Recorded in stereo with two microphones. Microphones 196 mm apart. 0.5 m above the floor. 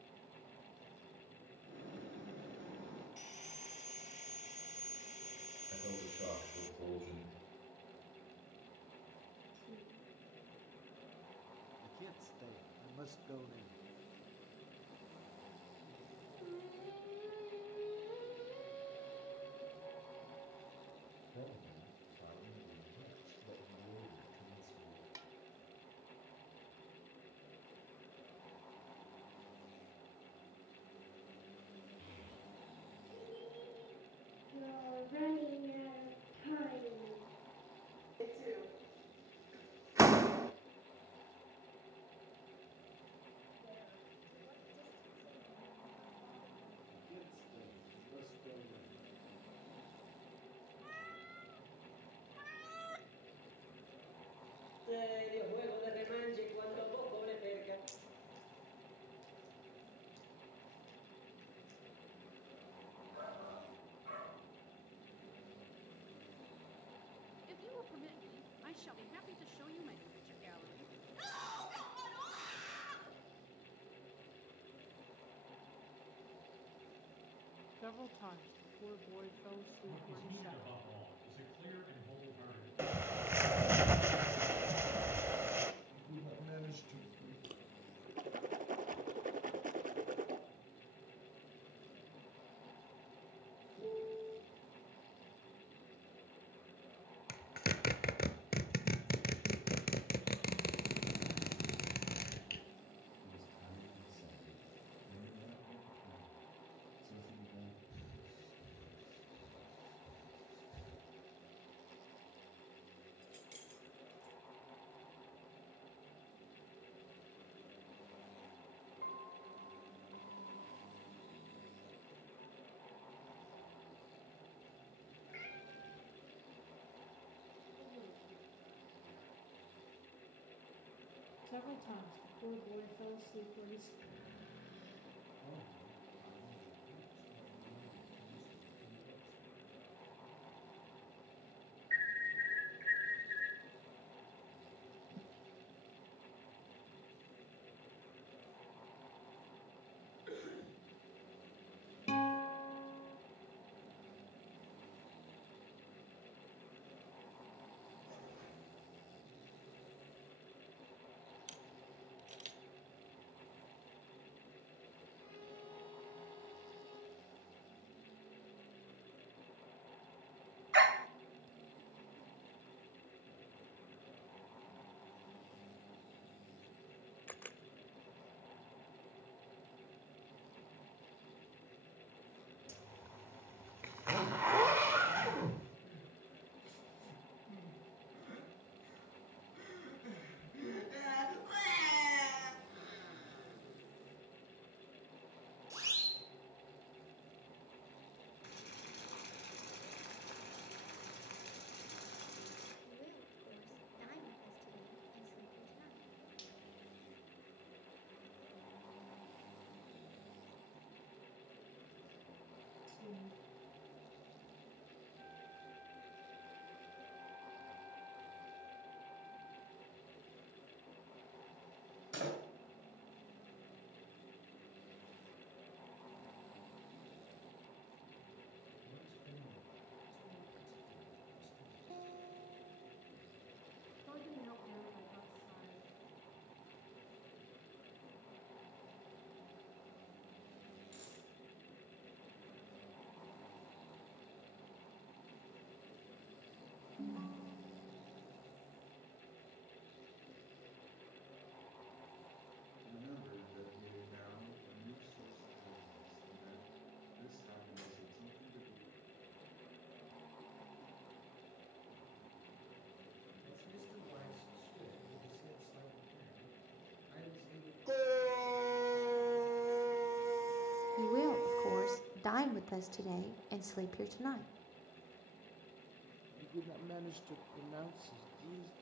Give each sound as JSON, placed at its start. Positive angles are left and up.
{"t": 1.6, "sound": "a bird", "side_deg": -80, "distance_m": 6.0}
{"t": 3.2, "sound": "sawing", "side_deg": 35, "distance_m": 0.5}
{"t": 5.7, "sound": "a man speaking", "side_deg": -85, "distance_m": 7.5}
{"t": 9.5, "sound": "a woman speaking", "side_deg": -75, "distance_m": 6.5}
{"t": 11.8, "sound": "a man speaking", "side_deg": -20, "distance_m": 1.1}
{"t": 16.3, "sound": "singing", "side_deg": 5, "distance_m": 4.5}
{"t": 21.3, "sound": "a man speaking", "side_deg": 60, "distance_m": 2.5}
{"t": 25.1, "sound": "a snare drum", "side_deg": -15, "distance_m": 1.2}
{"t": 32.0, "sound": "a child speaking", "side_deg": 45, "distance_m": 5.0}
{"t": 38.2, "sound": "a door slam", "side_deg": -15, "distance_m": 0.8}
{"t": 43.5, "sound": "a woman speaking", "side_deg": -15, "distance_m": 3.5}
{"t": 46.9, "sound": "a man speaking", "side_deg": -20, "distance_m": 8.0}
{"t": 50.8, "sound": "a cat meowing", "side_deg": -5, "distance_m": 0.9}
{"t": 54.9, "sound": "laughter", "side_deg": 55, "distance_m": 2.0}
{"t": 57.9, "sound": "a pop", "side_deg": 70, "distance_m": 4.0}
{"t": 63.1, "sound": "a shout", "side_deg": 70, "distance_m": 4.5}
{"t": 67.5, "sound": "a woman speaking", "side_deg": -5, "distance_m": 1.0}
{"t": 71.2, "sound": "a scream", "side_deg": 0, "distance_m": 4.5}
{"t": 77.8, "sound": "a woman speaking", "side_deg": 10, "distance_m": 0.9}
{"t": 79.8, "sound": "a man speaking", "side_deg": -30, "distance_m": 8.0}
{"t": 82.8, "sound": "a bird", "side_deg": -10, "distance_m": 1.0}
{"t": 85.9, "sound": "a man speaking", "side_deg": -65, "distance_m": 2.5}
{"t": 87.4, "sound": "a whoosh", "side_deg": -40, "distance_m": 0.8}
{"t": 93.8, "sound": "a piano", "side_deg": -5, "distance_m": 2.5}
{"t": 97.3, "sound": "a zipper", "side_deg": 50, "distance_m": 0.7}
{"t": 103.2, "sound": "a man speaking", "side_deg": -20, "distance_m": 8.0}
{"t": 107.9, "sound": "breathing", "side_deg": 20, "distance_m": 3.0}
{"t": 113.2, "sound": "keys jangling", "side_deg": -40, "distance_m": 2.0}
{"t": 119.0, "sound": "a piano", "side_deg": 60, "distance_m": 1.7}
{"t": 125.3, "sound": "a cat meowing", "side_deg": 80, "distance_m": 1.6}
{"t": 127.8, "sound": "a woman speaking", "side_deg": -25, "distance_m": 7.5}
{"t": 131.5, "sound": "a woman speaking", "side_deg": 40, "distance_m": 1.3}
{"t": 134.0, "sound": "a cupboard door", "side_deg": 70, "distance_m": 2.5}
{"t": 135.4, "sound": "a man speaking", "side_deg": 35, "distance_m": 4.5}
{"t": 141.9, "sound": "an alarm", "side_deg": -35, "distance_m": 6.0}
{"t": 145.1, "sound": "a thud", "side_deg": -50, "distance_m": 1.9}
{"t": 150.3, "sound": "a cough", "side_deg": 80, "distance_m": 5.0}
{"t": 152.1, "sound": "a guitar", "side_deg": 35, "distance_m": 1.3}
{"t": 158.1, "sound": "tearing paper", "side_deg": -45, "distance_m": 6.0}
{"t": 161.5, "sound": "a camera shutter", "side_deg": -40, "distance_m": 1.2}
{"t": 165.2, "sound": "a violin", "side_deg": 25, "distance_m": 4.0}
{"t": 170.7, "sound": "a dog barking", "side_deg": -70, "distance_m": 0.6}
{"t": 177.3, "sound": "a camera shutter", "side_deg": 10, "distance_m": 0.5}
{"t": 182.7, "sound": "a zipper", "side_deg": -10, "distance_m": 1.8}
{"t": 185.8, "sound": "crying", "side_deg": 75, "distance_m": 3.5}
{"t": 192.6, "sound": "a blender", "side_deg": 80, "distance_m": 2.5}
{"t": 195.7, "sound": "a siren", "side_deg": -15, "distance_m": 3.5}
{"t": 198.4, "sound": "boiling", "side_deg": 60, "distance_m": 2.0}
{"t": 202.8, "sound": "a woman speaking", "side_deg": 55, "distance_m": 1.4}
{"t": 206.4, "sound": "frying", "side_deg": 25, "distance_m": 1.8}
{"t": 212.9, "sound": "a woman speaking", "side_deg": -45, "distance_m": 3.5}
{"t": 215.2, "sound": "a flute", "side_deg": -15, "distance_m": 2.5}
{"t": 222.1, "sound": "a door slam", "side_deg": -70, "distance_m": 2.5}
{"t": 228.8, "sound": "a man speaking", "side_deg": 65, "distance_m": 2.5}
{"t": 231.9, "sound": "a guitar", "side_deg": -45, "distance_m": 1.4}
{"t": 234.1, "sound": "a woman speaking", "side_deg": 0, "distance_m": 4.5}
{"t": 240.9, "sound": "a dropped coin", "side_deg": -70, "distance_m": 3.5}
{"t": 247.0, "sound": "a ringtone", "side_deg": -15, "distance_m": 0.7}
{"t": 252.8, "sound": "a man speaking", "side_deg": -20, "distance_m": 7.5}
{"t": 257.8, "sound": "cutlery clinking", "side_deg": 85, "distance_m": 4.0}
{"t": 263.4, "sound": "a man speaking", "side_deg": -10, "distance_m": 6.5}
{"t": 267.9, "sound": "a shout", "side_deg": -15, "distance_m": 1.8}
{"t": 271.0, "sound": "a woman speaking", "side_deg": 15, "distance_m": 1.2}
{"t": 276.4, "sound": "a man speaking", "side_deg": -25, "distance_m": 0.7}